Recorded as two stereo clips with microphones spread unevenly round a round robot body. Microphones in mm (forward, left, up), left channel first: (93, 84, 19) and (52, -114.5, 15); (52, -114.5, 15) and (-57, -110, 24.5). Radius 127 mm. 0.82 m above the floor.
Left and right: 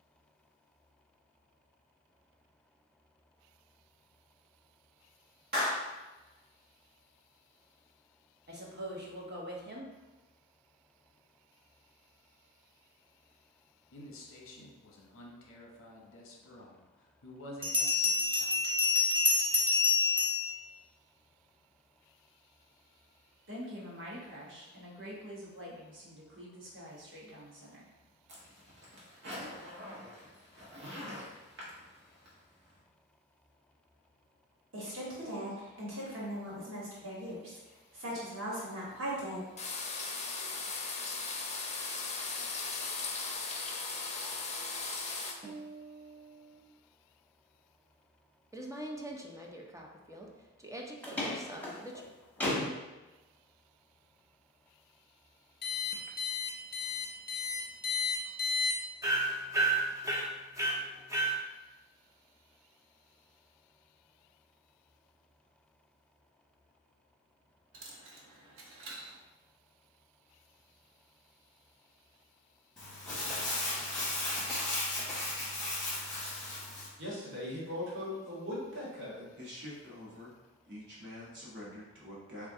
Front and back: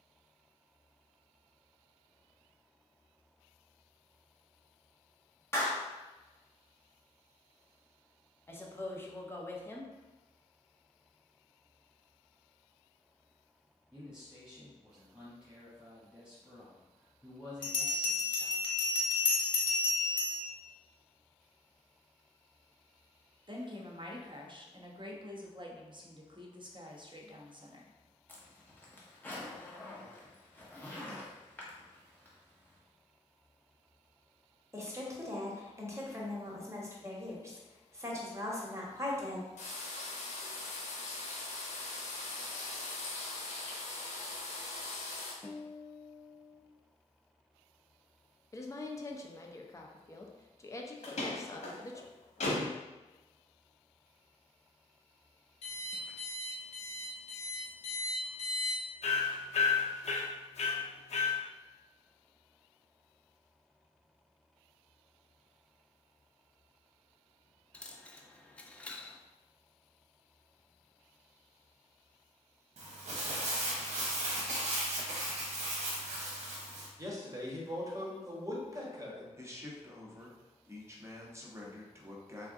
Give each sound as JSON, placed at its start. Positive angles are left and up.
{"t": 5.5, "sound": "a clap", "azimuth_deg": -65, "distance_m": 1.4}
{"t": 8.5, "sound": "a woman speaking", "azimuth_deg": -70, "distance_m": 1.0}
{"t": 13.9, "sound": "a man speaking", "azimuth_deg": 90, "distance_m": 0.8}
{"t": 17.6, "sound": "a bell", "azimuth_deg": -40, "distance_m": 0.8}
{"t": 23.5, "sound": "a woman speaking", "azimuth_deg": -135, "distance_m": 0.9}
{"t": 28.3, "sound": "a zipper", "azimuth_deg": -75, "distance_m": 1.3}
{"t": 34.7, "sound": "a woman speaking", "azimuth_deg": -115, "distance_m": 1.3}
{"t": 39.6, "sound": "frying", "azimuth_deg": 20, "distance_m": 0.6}
{"t": 45.4, "sound": "a guitar", "azimuth_deg": -60, "distance_m": 0.8}
{"t": 48.5, "sound": "a woman speaking", "azimuth_deg": -35, "distance_m": 0.6}
{"t": 51.0, "sound": "a door slam", "azimuth_deg": -5, "distance_m": 1.1}
{"t": 55.6, "sound": "an alarm clock", "azimuth_deg": 30, "distance_m": 0.7}
{"t": 59.0, "sound": "hammering", "azimuth_deg": -25, "distance_m": 0.8}
{"t": 67.7, "sound": "a dropped coin", "azimuth_deg": -85, "distance_m": 0.6}
{"t": 72.8, "sound": "crumpling", "azimuth_deg": 165, "distance_m": 0.6}
{"t": 77.0, "sound": "a man speaking", "azimuth_deg": -120, "distance_m": 1.3}
{"t": 79.4, "sound": "a man speaking", "azimuth_deg": -115, "distance_m": 1.1}